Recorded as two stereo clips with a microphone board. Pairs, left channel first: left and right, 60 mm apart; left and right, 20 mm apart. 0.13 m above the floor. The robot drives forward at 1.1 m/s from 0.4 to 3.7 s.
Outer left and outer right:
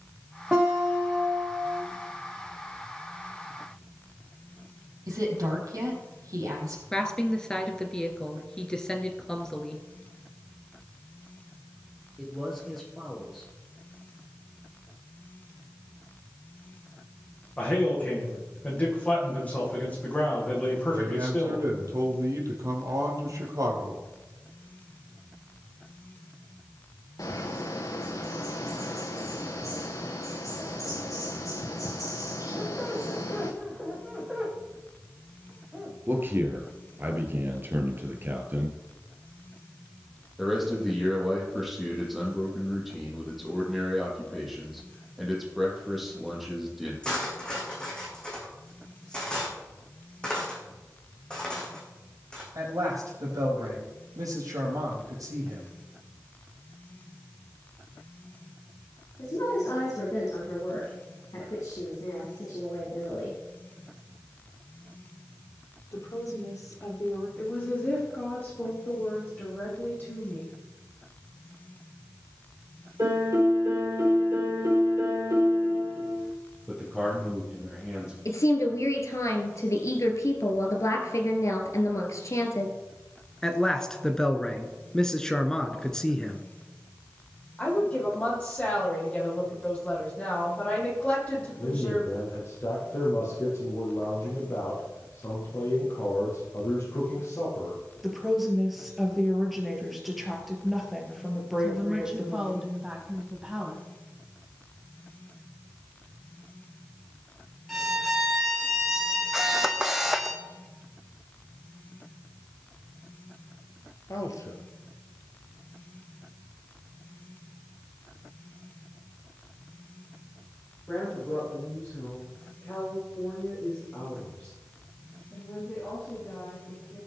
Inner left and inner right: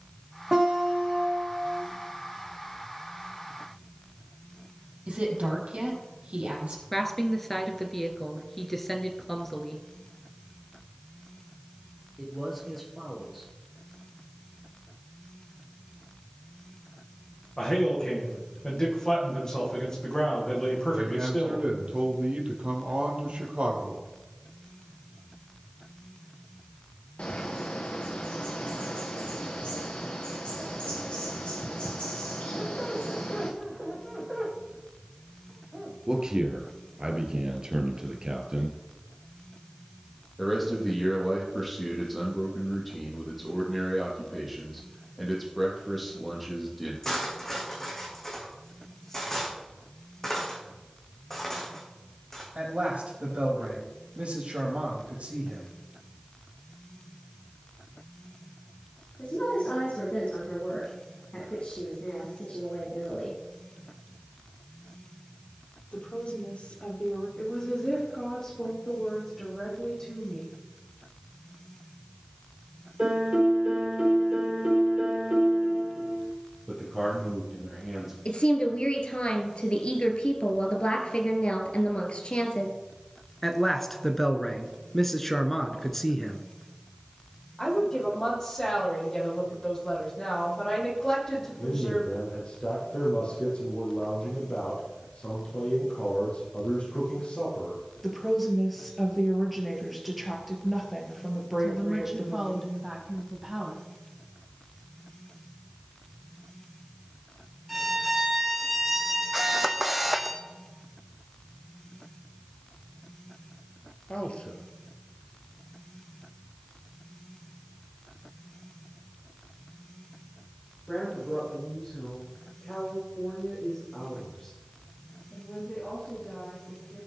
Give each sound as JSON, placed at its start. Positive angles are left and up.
{"t": 0.5, "sound": "a guitar", "side_deg": -15, "distance_m": 5.0}
{"t": 5.1, "sound": "a woman speaking", "side_deg": -70, "distance_m": 5.0}
{"t": 6.9, "sound": "a woman speaking", "side_deg": 10, "distance_m": 1.9}
{"t": 12.2, "sound": "a man speaking", "side_deg": 0, "distance_m": 2.5}
{"t": 17.6, "sound": "a man speaking", "side_deg": 25, "distance_m": 6.0}
{"t": 20.9, "sound": "a man speaking", "side_deg": -65, "distance_m": 3.5}
{"t": 27.2, "sound": "a bird", "side_deg": 70, "distance_m": 2.0}
{"t": 32.5, "sound": "a squeak", "side_deg": 0, "distance_m": 4.0}
{"t": 36.1, "sound": "a man speaking", "side_deg": -35, "distance_m": 2.0}
{"t": 40.4, "sound": "a man speaking", "side_deg": 0, "distance_m": 4.5}
{"t": 47.0, "sound": "cutlery clinking", "side_deg": 15, "distance_m": 4.5}
{"t": 52.5, "sound": "a man speaking", "side_deg": -70, "distance_m": 5.5}
{"t": 59.2, "sound": "a woman speaking", "side_deg": 75, "distance_m": 5.5}
{"t": 65.9, "sound": "a woman speaking", "side_deg": 65, "distance_m": 3.5}
{"t": 67.4, "sound": "a woman speaking", "side_deg": 30, "distance_m": 6.0}
{"t": 73.0, "sound": "a piano", "side_deg": -55, "distance_m": 4.0}
{"t": 76.7, "sound": "a man speaking", "side_deg": -5, "distance_m": 3.5}
{"t": 78.2, "sound": "a woman speaking", "side_deg": 55, "distance_m": 2.0}
{"t": 83.4, "sound": "a man speaking", "side_deg": 10, "distance_m": 1.2}
{"t": 87.6, "sound": "a woman speaking", "side_deg": 20, "distance_m": 6.0}
{"t": 91.6, "sound": "a man speaking", "side_deg": 45, "distance_m": 5.0}
{"t": 98.0, "sound": "a woman speaking", "side_deg": -5, "distance_m": 3.0}
{"t": 101.6, "sound": "a woman speaking", "side_deg": -10, "distance_m": 4.5}
{"t": 107.7, "sound": "a violin", "side_deg": -5, "distance_m": 4.0}
{"t": 109.3, "sound": "a camera shutter", "side_deg": -5, "distance_m": 0.8}
{"t": 114.1, "sound": "a man speaking", "side_deg": 60, "distance_m": 2.0}
{"t": 120.9, "sound": "a woman speaking", "side_deg": 30, "distance_m": 6.5}
{"t": 125.3, "sound": "a woman speaking", "side_deg": 25, "distance_m": 7.0}